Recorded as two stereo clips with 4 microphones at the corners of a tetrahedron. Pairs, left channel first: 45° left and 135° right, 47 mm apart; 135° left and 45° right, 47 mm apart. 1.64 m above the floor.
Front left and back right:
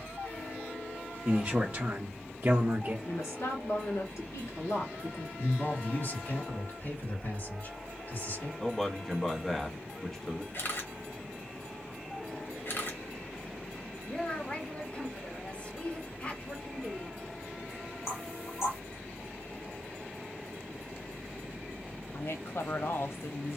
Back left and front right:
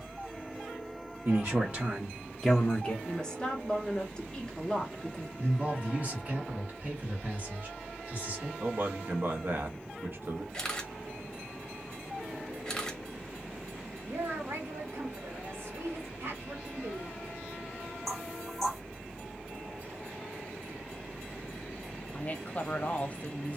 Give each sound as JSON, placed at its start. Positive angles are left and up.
{"t": 1.2, "sound": "a man speaking", "azimuth_deg": -70, "distance_m": 0.9}
{"t": 3.0, "sound": "a woman speaking", "azimuth_deg": 55, "distance_m": 1.6}
{"t": 5.4, "sound": "a man speaking", "azimuth_deg": 10, "distance_m": 2.5}
{"t": 8.6, "sound": "a man speaking", "azimuth_deg": -30, "distance_m": 0.7}
{"t": 10.5, "sound": "a camera shutter", "azimuth_deg": 60, "distance_m": 0.9}
{"t": 14.1, "sound": "a woman speaking", "azimuth_deg": -15, "distance_m": 1.1}
{"t": 18.1, "sound": "knocking", "azimuth_deg": 45, "distance_m": 1.5}
{"t": 22.1, "sound": "a woman speaking", "azimuth_deg": 80, "distance_m": 0.6}